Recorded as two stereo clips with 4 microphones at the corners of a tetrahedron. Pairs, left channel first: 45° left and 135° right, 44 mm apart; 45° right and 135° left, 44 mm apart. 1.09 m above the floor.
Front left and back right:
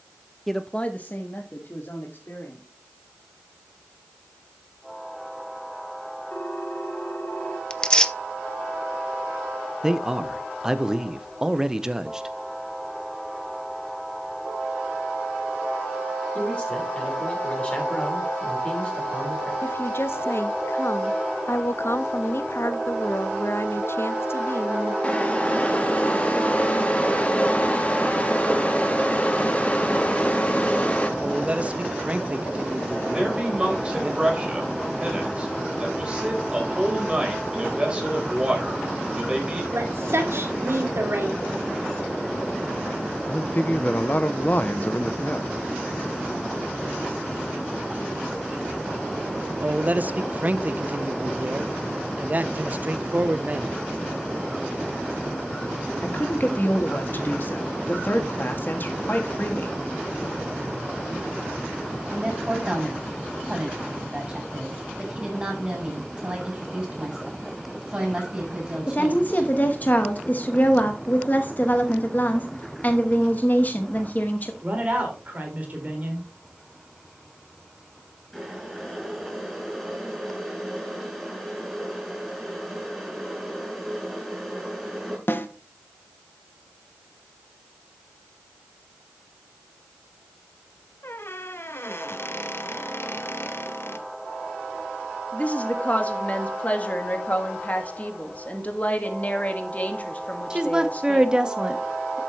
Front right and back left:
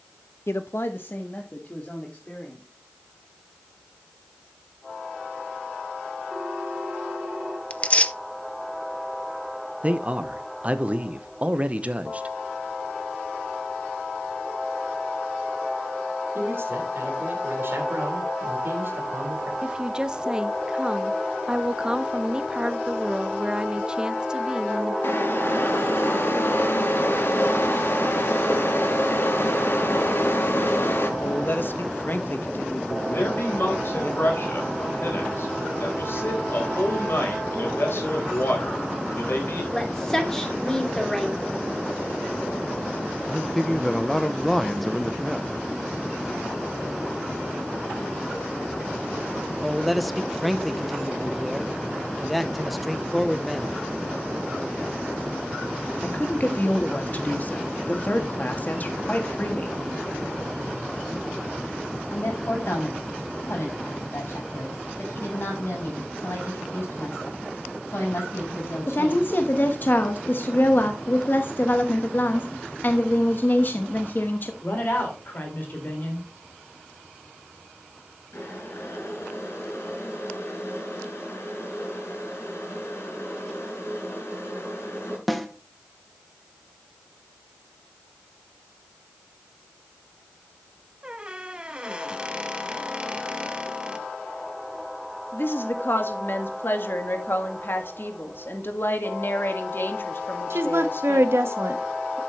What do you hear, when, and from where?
0.5 s a man speaking: 45° right, 0.7 m; by 2.6 s 20° left, 3 m
6.3 s a ringtone: 75° left, 2.5 m
7.7 s tearing paper: 10° right, 0.6 m
9.8 s a man speaking: 160° left, 0.8 m
16.4 s a man speaking: 110° left, 3 m
19.6 s a woman speaking: 65° left, 0.6 m
25.0 s boiling: 15° right, 1.7 m
31.2 s a man speaking: 75° right, 1.3 m
33.1 s a man speaking: 70° right, 4 m
39.7 s a woman speaking: 120° right, 2.5 m
43.3 s a man speaking: 40° left, 0.6 m
49.6 s a man speaking: 135° right, 0.6 m
56.0 s a woman speaking: 5° left, 2 m
62.1 s a woman speaking: 70° right, 7.5 m
68.9 s a woman speaking: 5° right, 1.1 m
74.6 s a man speaking: 80° right, 5 m
78.3 s boiling: 45° right, 5.5 m
85.3 s a snare drum: 50° left, 1.2 m
91.0 s a squeak: 70° left, 0.8 m
95.3 s a woman speaking: 10° right, 1.8 m
100.5 s a woman speaking: 155° left, 1.4 m